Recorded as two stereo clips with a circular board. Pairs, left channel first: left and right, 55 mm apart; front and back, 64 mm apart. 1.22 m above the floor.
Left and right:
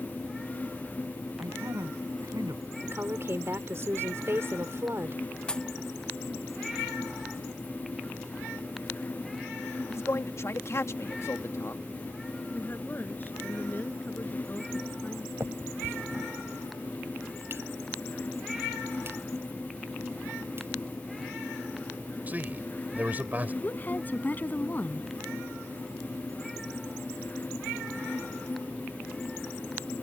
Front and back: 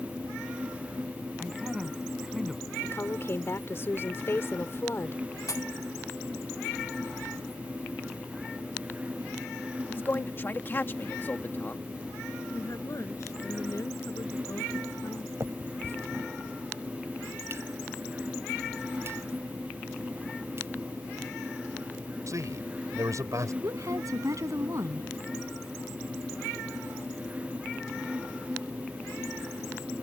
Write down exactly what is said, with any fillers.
Color came back to Susan's face in a flood. He's going to try to catch me, exulted Tom. We had lunch, and the men covered the boat with plants. See, there is a basket. What heads are better than one?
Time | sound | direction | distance
1.4 | a man speaking | 95° right | ?
2.8 | a woman speaking | 50° right | ?
5.5 | a pop | 20° left | ?
9.9 | a man speaking | 55° left | ?
12.5 | a woman speaking | 35° left | ?
15.4 | a finger snap | 135° right | ?
22.3 | a man speaking | 150° right | ?
23.6 | a woman speaking | 145° left | ?